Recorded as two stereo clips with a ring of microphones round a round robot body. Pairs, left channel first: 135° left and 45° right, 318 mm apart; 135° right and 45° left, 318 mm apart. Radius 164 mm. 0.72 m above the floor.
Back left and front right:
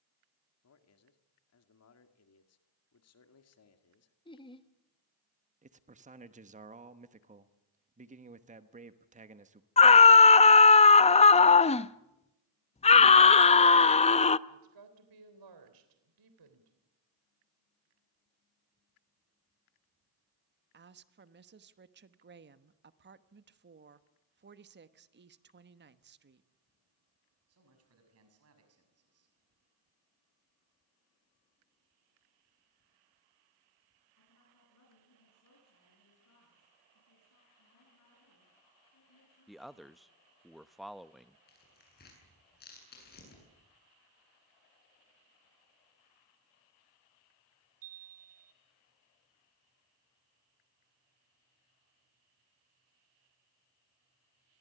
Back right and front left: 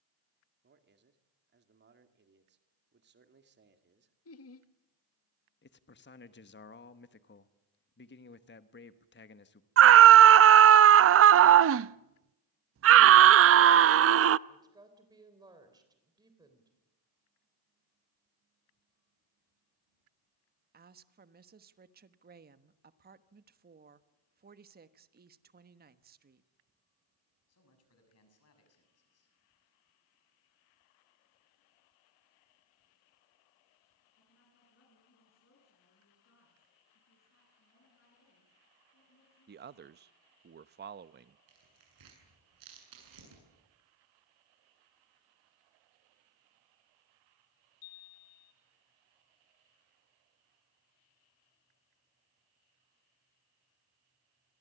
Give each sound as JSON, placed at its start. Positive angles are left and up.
{"t": 0.6, "sound": "a man speaking", "azimuth_deg": 100, "distance_m": 2.0}
{"t": 4.2, "sound": "laughter", "azimuth_deg": -155, "distance_m": 1.5}
{"t": 5.6, "sound": "a man speaking", "azimuth_deg": -100, "distance_m": 1.1}
{"t": 9.8, "sound": "a scream", "azimuth_deg": 70, "distance_m": 0.6}
{"t": 14.5, "sound": "a woman speaking", "azimuth_deg": -35, "distance_m": 3.5}
{"t": 20.7, "sound": "a woman speaking", "azimuth_deg": -5, "distance_m": 1.2}
{"t": 27.5, "sound": "a man speaking", "azimuth_deg": -90, "distance_m": 6.0}
{"t": 34.2, "sound": "a woman speaking", "azimuth_deg": 170, "distance_m": 8.5}
{"t": 39.5, "sound": "a man speaking", "azimuth_deg": 45, "distance_m": 0.5}
{"t": 41.5, "sound": "tearing paper", "azimuth_deg": 75, "distance_m": 8.5}
{"t": 47.8, "sound": "a chime", "azimuth_deg": -90, "distance_m": 1.5}